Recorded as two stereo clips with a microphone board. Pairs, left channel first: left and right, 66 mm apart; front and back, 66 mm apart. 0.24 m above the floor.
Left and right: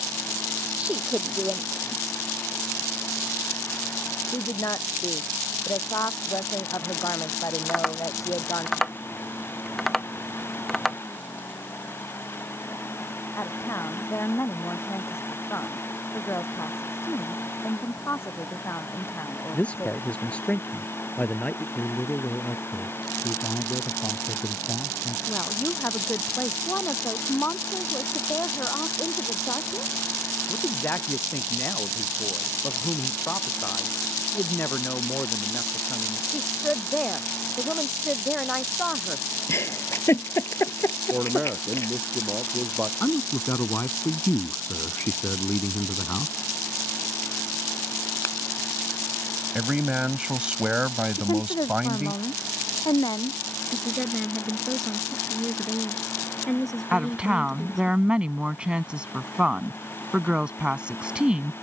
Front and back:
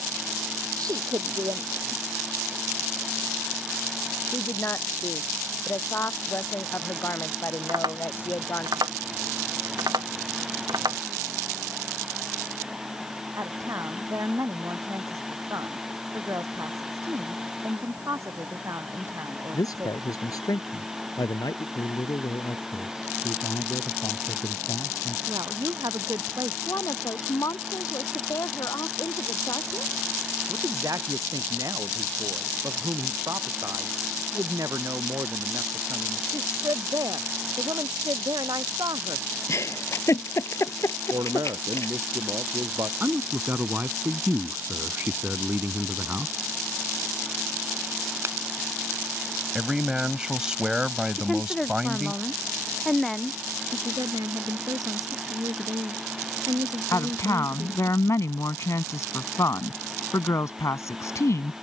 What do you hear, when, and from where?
0.8 s a woman speaking: 160° right
4.3 s a woman speaking: 55° left
7.7 s tapping: 175° left
13.4 s a woman speaking: 140° left
19.5 s a man speaking: 20° left
21.8 s a man speaking: 30° left
25.3 s a woman speaking: 155° left
26.7 s a woman speaking: 35° left
30.5 s a man speaking: 150° left
36.3 s a woman speaking: 175° left
39.5 s a giggle: 45° left
41.1 s a man speaking: 165° right
43.0 s a man speaking: 135° left
48.2 s scissors: 135° left
49.5 s a man speaking: 125° right
51.1 s a woman speaking: 90° left
53.7 s a woman speaking: 175° left
56.9 s a woman speaking: 20° right